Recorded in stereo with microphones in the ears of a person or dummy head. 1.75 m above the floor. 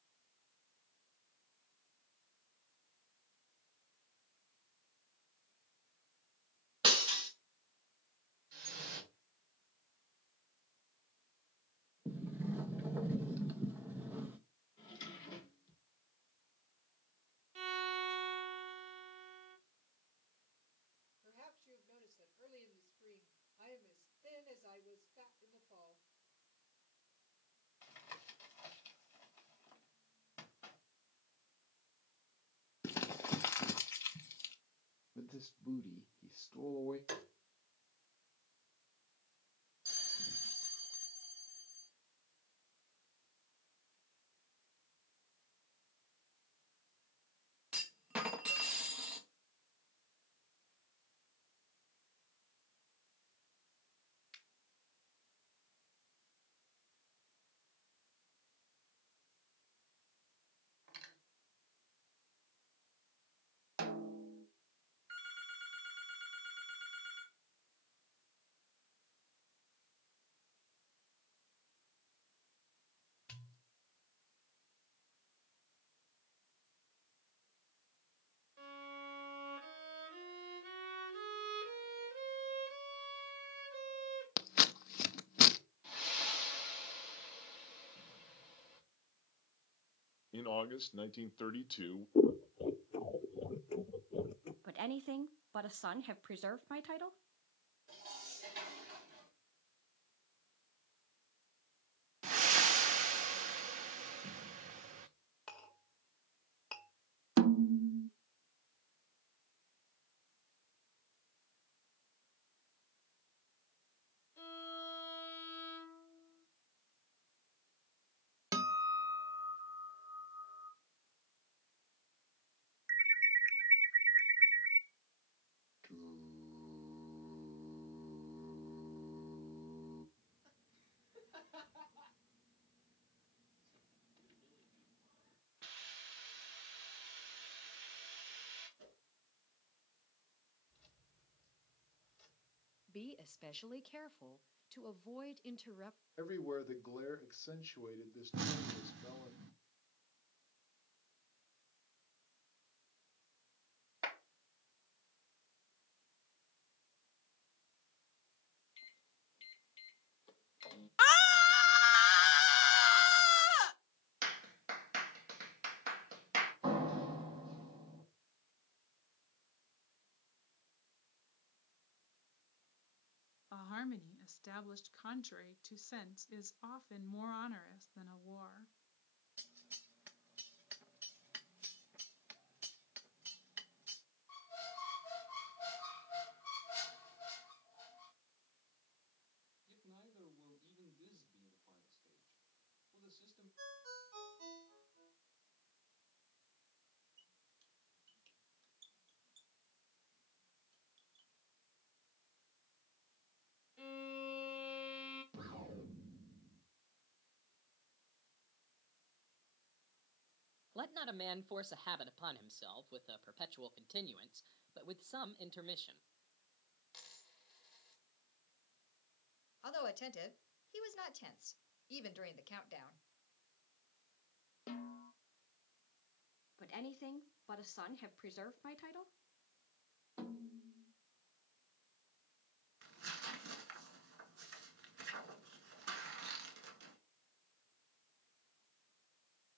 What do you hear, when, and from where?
6.8 s breaking glass: 30° right (ahead or behind), 4 m
8.5 s dripping: 55° right (ahead or behind), 3 m
12.1 s a sliding door: 10° right (ahead or behind), 0.9 m
14.8 s a drawer: 25° left (ahead or behind), 3.5 m
17.6 s a violin: 45° right (ahead or behind), 0.8 m
21.2 s a woman speaking: 40° right (ahead or behind), 4 m
27.8 s tapping: 15° left (ahead or behind), 3.5 m
32.8 s crumpling: 20° left (ahead or behind), 0.8 m
35.1 s a man speaking: 10° left (ahead or behind), 0.8 m
37.1 s tapping: 60° right (ahead or behind), 2.5 m
39.9 s a bell: 15° right (ahead or behind), 1.9 m
47.7 s a clunk: 5° right (ahead or behind), 1.3 m
54.3 s a finger snap: 5° left (ahead or behind), 1.5 m
60.9 s cutlery clinking: 60° right (ahead or behind), 1.9 m
63.8 s a snare drum: 60° right (ahead or behind), 0.9 m
65.1 s a phone ringing: 30° right (ahead or behind), 2.5 m
73.3 s a pop: 10° left (ahead or behind), 2 m
78.6 s a violin: 60° right (ahead or behind), 3.5 m
84.4 s scissors: 50° left (ahead or behind), 0.5 m
85.8 s breathing: 5° right (ahead or behind), 3.5 m
90.3 s a man speaking: 25° left (ahead or behind), 0.5 m
92.2 s scissors: 35° left (ahead or behind), 0.5 m
94.6 s a woman speaking: 75° right (ahead or behind), 0.5 m
97.9 s dishes clattering: 50° right (ahead or behind), 3.5 m
102.2 s breathing: 40° right (ahead or behind), 0.5 m
105.5 s a clink: 5° left (ahead or behind), 1.7 m
107.4 s a snare drum: 85° right, 0.5 m
114.4 s a violin: 15° left (ahead or behind), 0.9 m
118.5 s a guitar: 20° right (ahead or behind), 1.0 m
122.9 s an alarm: 10° right (ahead or behind), 0.5 m
125.8 s singing: 15° right (ahead or behind), 1.5 m
130.2 s laughter: 20° right (ahead or behind), 5 m
135.6 s a hiss: 65° right (ahead or behind), 2 m
138.8 s a whoosh: 85° right, 2.5 m
140.7 s keys jangling: 10° left (ahead or behind), 4 m
142.9 s a woman speaking: centre (ahead or behind), 0.7 m
146.2 s a man speaking: 20° left (ahead or behind), 1.4 m
148.3 s an explosion: 70° right (ahead or behind), 1.0 m
154.0 s a clap: 20° right (ahead or behind), 5 m
158.8 s a microwave: 30° left (ahead or behind), 0.7 m
161.0 s a scream: 75° left (ahead or behind), 0.5 m
164.2 s a clap: 50° right (ahead or behind), 3 m
166.6 s a door slam: 30° right (ahead or behind), 1.9 m
173.5 s a woman speaking: 75° left (ahead or behind), 0.6 m
179.4 s scissors: 10° right (ahead or behind), 0.8 m
184.3 s a squeak: 15° left (ahead or behind), 1.6 m
189.7 s a man speaking: 25° right (ahead or behind), 5 m
193.6 s a ringtone: 60° right (ahead or behind), 1.9 m
197.2 s a squeak: 65° right (ahead or behind), 2.0 m
203.8 s a violin: 5° right (ahead or behind), 1.8 m
205.3 s an explosion: 25° right (ahead or behind), 3.5 m
210.8 s a man speaking: 25° right (ahead or behind), 0.5 m
216.9 s a dropped coin: centre (ahead or behind), 2.5 m
219.6 s a woman speaking: 70° left (ahead or behind), 0.9 m
224.7 s a snare drum: 50° left (ahead or behind), 0.7 m
226.6 s a woman speaking: 60° left (ahead or behind), 0.7 m
230.2 s a snare drum: 15° right (ahead or behind), 2.5 m
232.8 s tearing paper: 65° right (ahead or behind), 1.8 m